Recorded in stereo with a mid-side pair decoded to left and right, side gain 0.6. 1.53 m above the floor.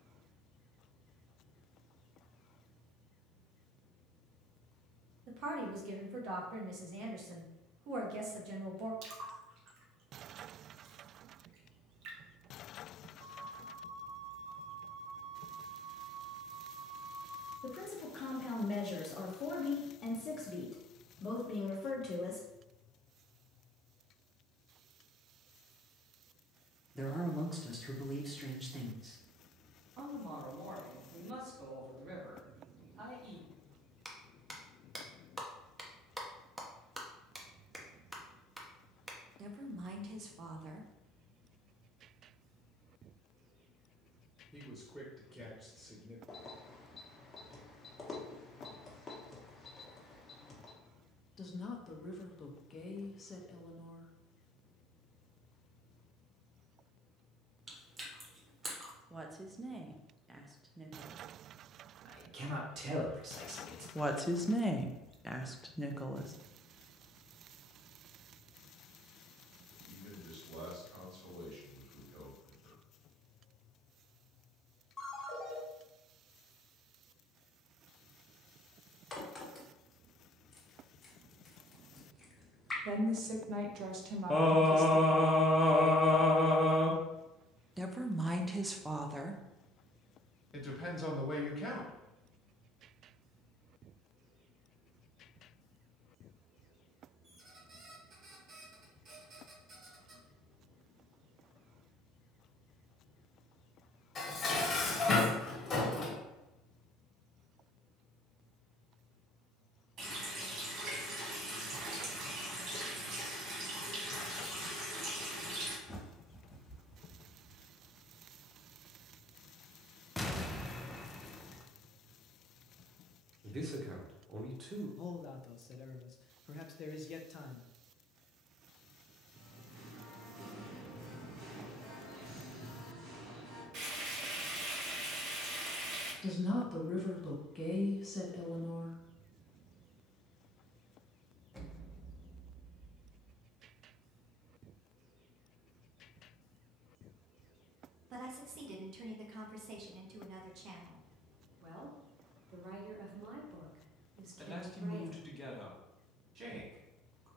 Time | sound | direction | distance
5.3 | a woman speaking | 65° right | 1.0 m
9.0 | a splash | 70° right | 0.8 m
13.2 | a flute | 65° right | 0.6 m
17.6 | a woman speaking | 50° left | 0.9 m
26.9 | a man speaking | 15° right | 1.0 m
30.0 | a man speaking | 60° right | 1.7 m
34.0 | a clap | 15° right | 0.8 m
39.4 | a woman speaking | 55° right | 0.7 m
44.5 | a man speaking | 10° right | 1.1 m
46.3 | keys jangling | 30° left | 1.2 m
51.4 | a woman speaking | 35° left | 0.9 m
57.7 | chewing | 35° right | 1.1 m
59.1 | a woman speaking | 20° right | 0.7 m
62.0 | a man speaking | 55° right | 1.2 m
64.0 | a woman speaking | straight ahead | 0.5 m
69.7 | a man speaking | 65° right | 1.6 m
75.0 | a ringtone | 20° left | 1.4 m
79.1 | a crack | 25° left | 1.3 m
82.8 | a woman speaking | 60° right | 0.7 m
84.3 | singing | 10° left | 0.9 m
87.8 | a woman speaking | 15° right | 0.6 m
90.5 | a woman speaking | 20° left | 1.5 m
97.2 | a squeak | 55° right | 1.3 m
104.2 | dishes clattering | 35° left | 1.5 m
110.0 | a running tap | 55° right | 1.7 m
115.9 | a bird | 25° left | 1.7 m
120.2 | an explosion | 5° left | 0.5 m
123.4 | a man speaking | 40° right | 1.1 m
125.0 | a man speaking | 45° left | 0.6 m
129.3 | singing | 65° right | 1.9 m
133.7 | frying | 70° right | 1.8 m
136.2 | a woman speaking | 25° left | 1.6 m
141.5 | an explosion | 5° right | 0.8 m
148.1 | a woman speaking | 60° right | 0.8 m
151.6 | a woman speaking | 60° right | 1.2 m
154.4 | a man speaking | straight ahead | 1.3 m
156.3 | a man speaking | 45° right | 1.4 m